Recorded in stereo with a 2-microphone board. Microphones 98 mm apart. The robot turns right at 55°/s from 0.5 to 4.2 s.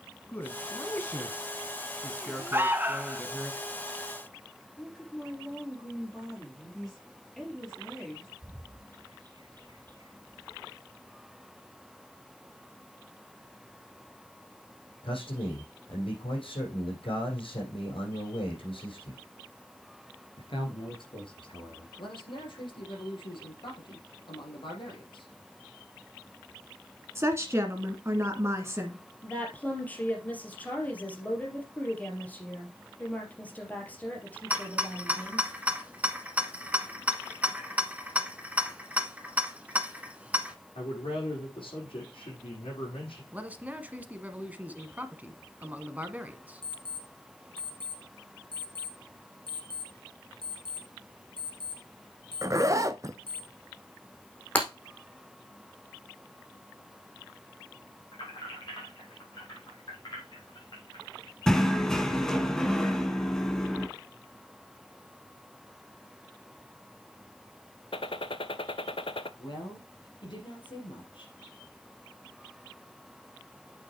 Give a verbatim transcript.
Good gracious! The scarecrow explained to her. Look at my long green body and these endless legs. Trust to me, and be quite certain that God has sent me on your way to assist you. I found no explosives, however. Let us now trace the revolutions in property among the barbarians. Such gentlemen are not my sin. That plum tree of Missus Charlie's is loaded with fruit again this year, remarked Mister Baxter at the tea table that evening. I would rather that the subject should be never mentioned. Let us now trace the revolutions in property among the barbarians. Well, he did not say much.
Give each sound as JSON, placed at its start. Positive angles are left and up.
{"t": 0.3, "sound": "a man speaking", "side_deg": 20, "distance_m": 1.1}
{"t": 2.5, "sound": "an alarm", "side_deg": -25, "distance_m": 1.0}
{"t": 4.8, "sound": "a woman speaking", "side_deg": 5, "distance_m": 3.5}
{"t": 8.4, "sound": "a bird", "side_deg": -45, "distance_m": 2.0}
{"t": 15.0, "sound": "a man speaking", "side_deg": 60, "distance_m": 6.5}
{"t": 20.4, "sound": "a man speaking", "side_deg": 65, "distance_m": 3.5}
{"t": 22.0, "sound": "a man speaking", "side_deg": 55, "distance_m": 4.5}
{"t": 27.1, "sound": "a woman speaking", "side_deg": -25, "distance_m": 1.4}
{"t": 29.2, "sound": "a woman speaking", "side_deg": 15, "distance_m": 3.0}
{"t": 34.5, "sound": "a rattle", "side_deg": -15, "distance_m": 1.2}
{"t": 40.8, "sound": "a man speaking", "side_deg": 60, "distance_m": 6.0}
{"t": 43.3, "sound": "a man speaking", "side_deg": -15, "distance_m": 1.3}
{"t": 46.6, "sound": "an alarm clock", "side_deg": 65, "distance_m": 2.0}
{"t": 52.4, "sound": "a zipper", "side_deg": -35, "distance_m": 0.7}
{"t": 54.5, "sound": "breaking glass", "side_deg": 15, "distance_m": 5.0}
{"t": 58.1, "sound": "keys jangling", "side_deg": 50, "distance_m": 4.5}
{"t": 61.5, "sound": "knocking", "side_deg": 5, "distance_m": 1.2}
{"t": 67.9, "sound": "a gunshot", "side_deg": 70, "distance_m": 0.5}
{"t": 69.4, "sound": "a woman speaking", "side_deg": 55, "distance_m": 4.0}